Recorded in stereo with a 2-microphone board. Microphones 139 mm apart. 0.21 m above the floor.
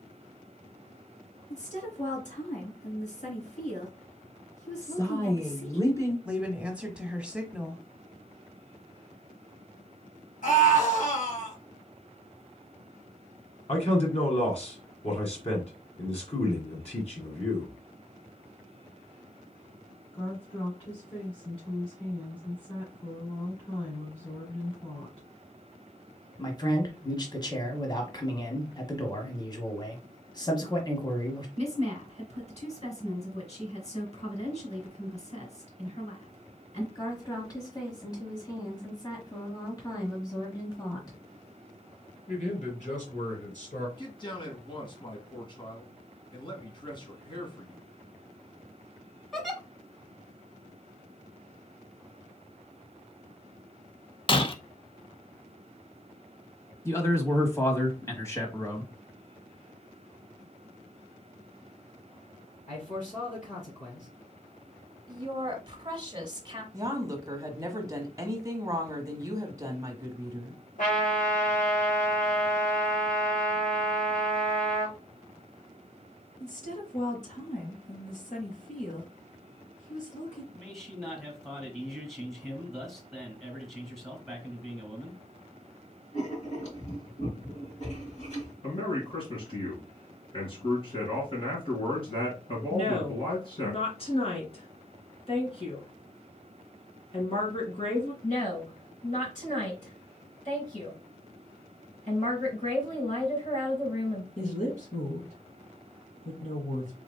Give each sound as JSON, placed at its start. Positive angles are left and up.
{"t": 1.5, "sound": "a woman speaking", "side_deg": 60, "distance_m": 2.5}
{"t": 4.8, "sound": "a woman speaking", "side_deg": 20, "distance_m": 2.0}
{"t": 6.2, "sound": "a woman speaking", "side_deg": -10, "distance_m": 1.1}
{"t": 10.4, "sound": "a scream", "side_deg": 65, "distance_m": 3.0}
{"t": 13.7, "sound": "a man speaking", "side_deg": 50, "distance_m": 1.8}
{"t": 20.1, "sound": "a woman speaking", "side_deg": 40, "distance_m": 2.0}
{"t": 26.4, "sound": "a man speaking", "side_deg": 30, "distance_m": 1.2}
{"t": 31.6, "sound": "a woman speaking", "side_deg": 55, "distance_m": 3.0}
{"t": 37.0, "sound": "a woman speaking", "side_deg": 30, "distance_m": 1.4}
{"t": 42.3, "sound": "a man speaking", "side_deg": 60, "distance_m": 4.0}
{"t": 44.0, "sound": "a man speaking", "side_deg": 35, "distance_m": 1.8}
{"t": 49.3, "sound": "a giggle", "side_deg": 0, "distance_m": 1.3}
{"t": 54.3, "sound": "breaking glass", "side_deg": 40, "distance_m": 0.6}
{"t": 56.9, "sound": "a man speaking", "side_deg": 20, "distance_m": 1.2}
{"t": 62.7, "sound": "a man speaking", "side_deg": 60, "distance_m": 3.5}
{"t": 65.1, "sound": "a woman speaking", "side_deg": -30, "distance_m": 1.1}
{"t": 66.7, "sound": "a woman speaking", "side_deg": -25, "distance_m": 1.4}
{"t": 70.8, "sound": "a trumpet", "side_deg": 70, "distance_m": 3.5}
{"t": 76.4, "sound": "a woman speaking", "side_deg": 60, "distance_m": 3.0}
{"t": 80.5, "sound": "a man speaking", "side_deg": 0, "distance_m": 2.0}
{"t": 86.1, "sound": "writing", "side_deg": 55, "distance_m": 3.0}
{"t": 88.6, "sound": "a man speaking", "side_deg": 40, "distance_m": 2.5}
{"t": 92.7, "sound": "a woman speaking", "side_deg": 45, "distance_m": 2.5}
{"t": 98.2, "sound": "a woman speaking", "side_deg": 65, "distance_m": 3.5}
{"t": 104.4, "sound": "a woman speaking", "side_deg": 60, "distance_m": 2.0}